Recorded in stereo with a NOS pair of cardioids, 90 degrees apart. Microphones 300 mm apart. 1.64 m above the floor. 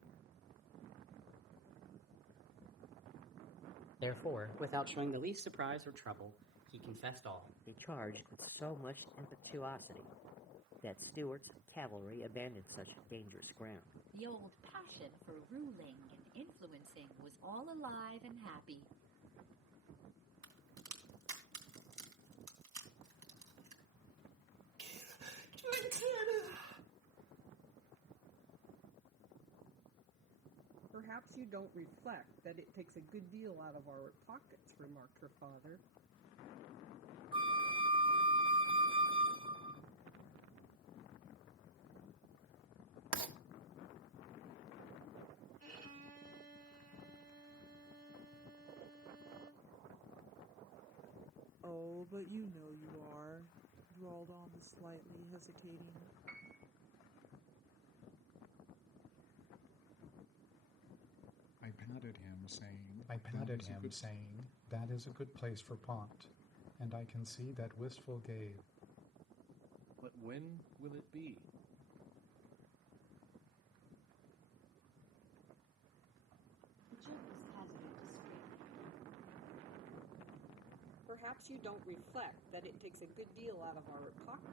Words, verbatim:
Therefore, without showing the least surprise or trouble, he confessed all. He charged with so much impetuosity that Stuart's cavalry abandoned such dangerous ground. The old passion for ruling and influencing was all alive and happy. Perhaps you don't reflect that it takes a good deal out of our pockets, remarked her father. Oh, but you know you are, drawled on the slightly hesitating. I patted him, saying, I patted him, good... saying, that is a good place for Pont, and I can see that wistful gaze. But when will it be? The joke was hazardous. Perhaps you don't reflect that it takes a good deal out of our pocket.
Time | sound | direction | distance
4.0 | a man speaking | 15° left | 1.2 m
7.7 | a man speaking | 5° left | 0.6 m
14.1 | a woman speaking | 45° right | 1.1 m
20.4 | a crack | 65° right | 2.5 m
24.8 | a sneeze | 70° right | 2.5 m
30.9 | a woman speaking | 30° right | 0.6 m
37.3 | a flute | 15° right | 0.8 m
43.1 | writing | 70° right | 1.8 m
45.6 | a violin | 50° right | 1.9 m
51.6 | a woman speaking | 10° right | 0.7 m
56.3 | a piano | 60° right | 2 m
61.6 | a man speaking | 35° left | 0.9 m
63.1 | a man speaking | straight ahead | 1.2 m
70.0 | a man speaking | 35° right | 0.9 m
76.9 | a woman speaking | 65° right | 2.5 m
81.1 | a woman speaking | 20° right | 1.2 m